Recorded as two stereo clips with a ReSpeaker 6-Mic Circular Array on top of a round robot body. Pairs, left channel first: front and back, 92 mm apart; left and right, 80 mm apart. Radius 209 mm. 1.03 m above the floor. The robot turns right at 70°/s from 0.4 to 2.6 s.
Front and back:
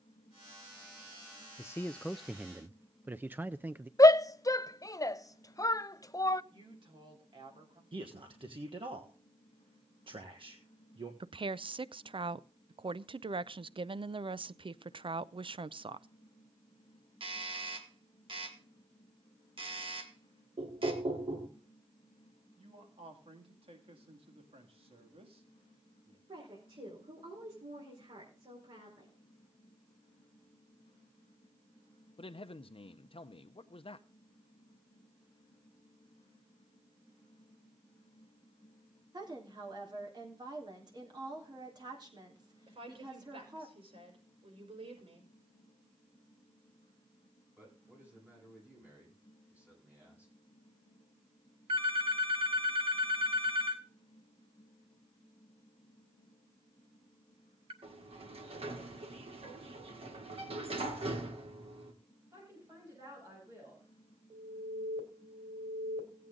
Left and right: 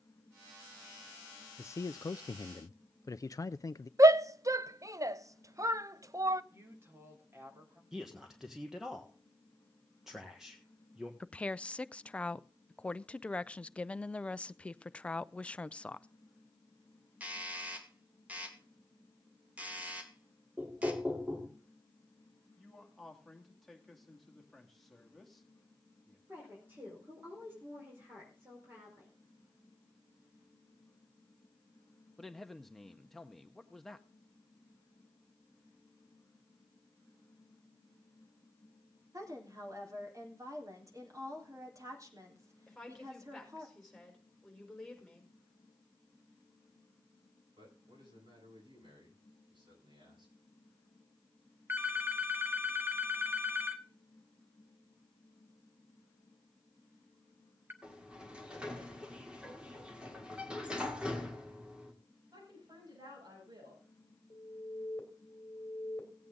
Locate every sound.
1.6 s a man speaking: 45° left, 0.6 m; by 3.9 s 115° left, 0.6 m
4.0 s a shout: 50° right, 0.7 m
6.5 s a woman speaking: 150° right, 3 m
7.9 s a man speaking: 175° right, 1.5 m
11.2 s a woman speaking: 165° left, 0.6 m
17.2 s a doorbell: 160° right, 2.5 m
20.6 s knocking: 160° right, 1.9 m
22.6 s a man speaking: straight behind, 2.5 m
26.3 s a woman speaking: 155° right, 4.5 m
32.2 s a man speaking: 5° left, 0.7 m
39.1 s a woman speaking: 140° right, 4 m
42.7 s a woman speaking: 175° left, 5 m
47.6 s a man speaking: 105° right, 9.5 m
51.7 s a phone ringing: 155° right, 0.8 m
57.8 s a sliding door: 170° right, 1.6 m
62.3 s a woman speaking: 125° right, 7.5 m
64.3 s an alarm: 155° left, 2.5 m